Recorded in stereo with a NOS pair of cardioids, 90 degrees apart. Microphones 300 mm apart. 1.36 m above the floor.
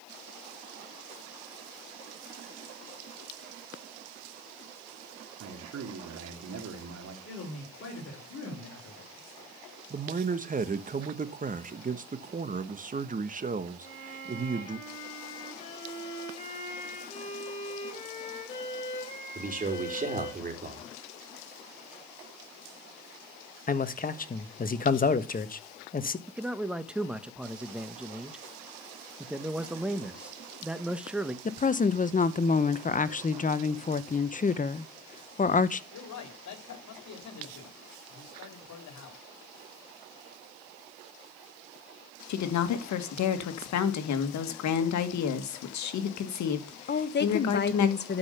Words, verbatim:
I assure you, I have never in my life. It'll need quite a bit of room. The miner's head had come with a crash against the corner of the surgery shelves, and he had... To be sure we shall, he replied. I must catch him as he comes out of church, and see... He cannot rely too much upon his advantage in age. But then there was the lameness. That most surely... The present was not the moment for actually driving forth the intruder, or Archie... You're right. That cut must be attended to. He's starting to burn the house. She did not at first dare to expound to him those grand ideas which she had conceived oh, they in regard to things for their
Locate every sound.
5.4 s a man speaking: 60° right, 3 m
7.2 s a woman speaking: 45° left, 5.5 m
9.9 s a man speaking: 25° right, 1.4 m
13.8 s a violin: 25° left, 6.5 m
19.4 s a man speaking: 30° right, 3.5 m
23.7 s a man speaking: 30° left, 1.4 m
26.3 s a man speaking: 5° right, 1.3 m
31.4 s a woman speaking: 25° left, 1.0 m
35.9 s a man speaking: 65° left, 4 m
42.3 s a woman speaking: 65° left, 2 m
46.9 s a woman speaking: 35° left, 1.4 m